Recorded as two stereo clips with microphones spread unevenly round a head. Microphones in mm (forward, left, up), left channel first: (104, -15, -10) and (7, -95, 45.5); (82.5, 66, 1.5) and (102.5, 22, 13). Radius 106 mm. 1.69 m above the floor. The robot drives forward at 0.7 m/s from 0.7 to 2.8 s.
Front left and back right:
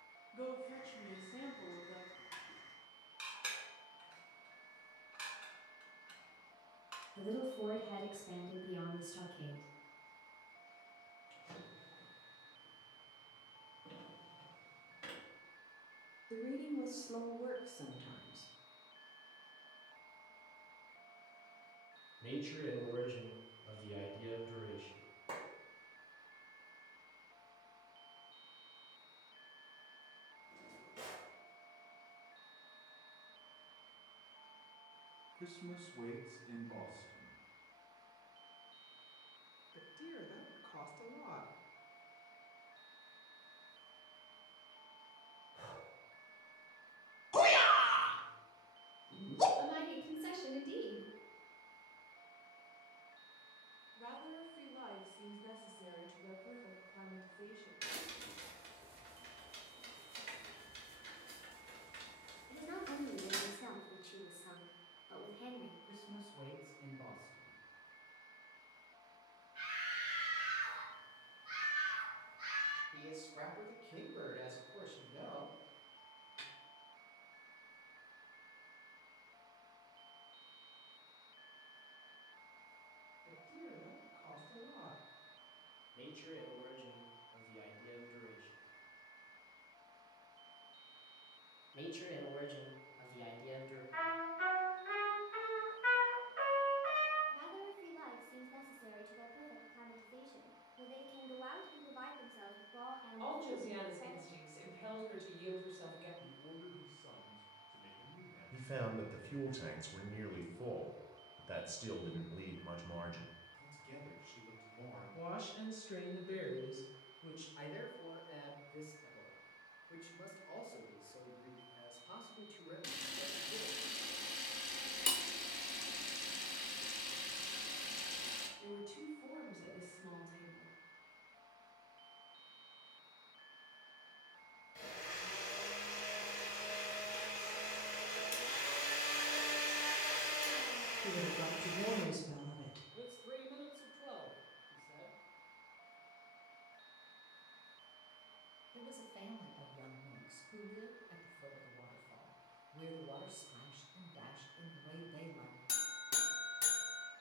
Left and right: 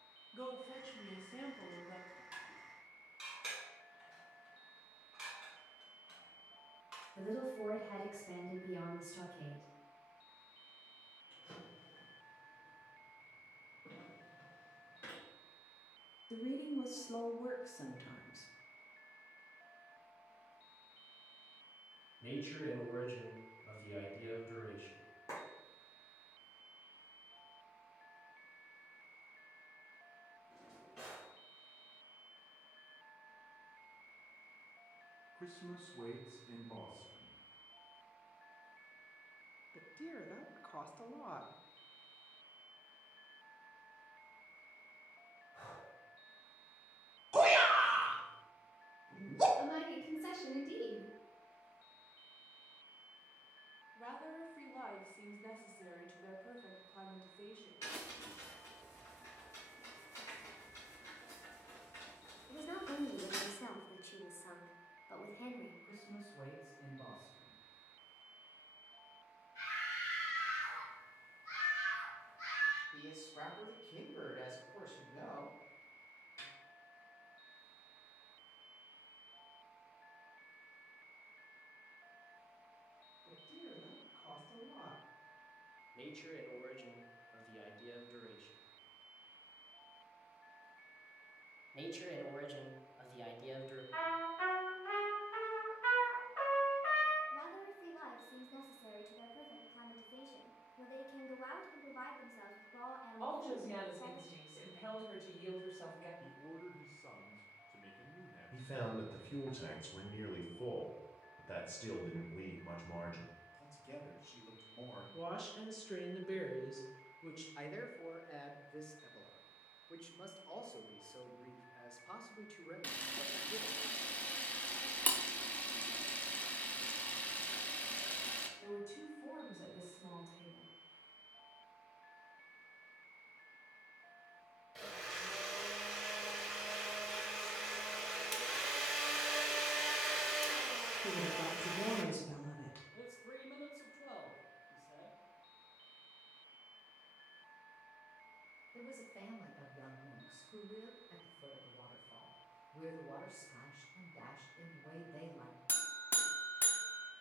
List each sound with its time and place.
0.3 s a woman speaking: 30° left, 1.1 m; by 2.2 s 115° left, 0.8 m
2.3 s dishes clattering: 65° right, 0.8 m; by 7.0 s 115° right, 0.8 m
7.2 s a woman speaking: 125° left, 2 m
11.3 s a drawer: 165° left, 1.5 m
16.3 s a woman speaking: 120° left, 0.7 m
22.2 s a man speaking: 70° left, 2.5 m
25.3 s a clap: 160° left, 1.1 m
30.5 s a drawer: 155° right, 1.7 m
35.4 s a man speaking: 165° right, 1.2 m
39.7 s a woman speaking: 50° left, 0.7 m
45.5 s breathing: 120° left, 2.5 m
47.3 s a shout: 45° right, 0.6 m
49.6 s a woman speaking: 150° left, 1.2 m
54.0 s a woman speaking: 50° left, 1.3 m
57.8 s a crack: 175° left, 0.7 m
62.5 s a woman speaking: 75° left, 0.9 m
65.8 s a man speaking: 140° left, 1.9 m
69.5 s a scream: 135° left, 2 m
72.9 s a man speaking: 155° left, 1.2 m
76.4 s a snare drum: 125° left, 2 m
83.2 s a woman speaking: 155° left, 2 m
85.9 s a man speaking: 40° left, 1.2 m
91.7 s a man speaking: 15° left, 1.3 m
93.9 s a trumpet: 65° left, 2.5 m
97.3 s a woman speaking: 125° left, 0.8 m
103.2 s a woman speaking: 160° left, 2 m
106.2 s a man speaking: 35° left, 0.7 m
108.5 s a man speaking: 175° right, 0.5 m
113.5 s a man speaking: 100° left, 1.6 m
115.1 s a woman speaking: 25° left, 0.8 m
117.5 s a man speaking: 40° left, 0.9 m
122.8 s a camera shutter: 55° left, 0.5 m
128.6 s a woman speaking: 85° left, 2 m
134.8 s a blender: 15° left, 1.0 m
141.0 s a woman speaking: 110° left, 0.5 m
142.9 s a man speaking: 140° left, 0.7 m
148.7 s a woman speaking: 165° right, 0.7 m
155.7 s a buzzer: 65° left, 0.6 m